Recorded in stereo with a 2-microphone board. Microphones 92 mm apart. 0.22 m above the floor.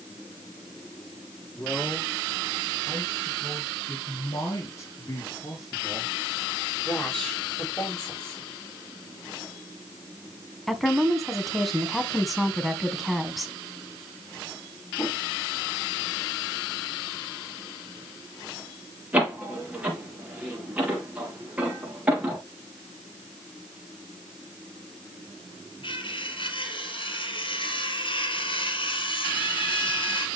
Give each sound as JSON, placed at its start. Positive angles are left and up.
{"t": 1.5, "sound": "a man speaking", "side_deg": 15, "distance_m": 5.0}
{"t": 6.8, "sound": "a woman speaking", "side_deg": 10, "distance_m": 6.5}
{"t": 10.7, "sound": "a woman speaking", "side_deg": 0, "distance_m": 1.7}
{"t": 15.0, "sound": "a whoosh", "side_deg": 10, "distance_m": 6.5}
{"t": 19.1, "sound": "a door slam", "side_deg": -15, "distance_m": 4.5}
{"t": 25.8, "sound": "cutlery clinking", "side_deg": 60, "distance_m": 3.0}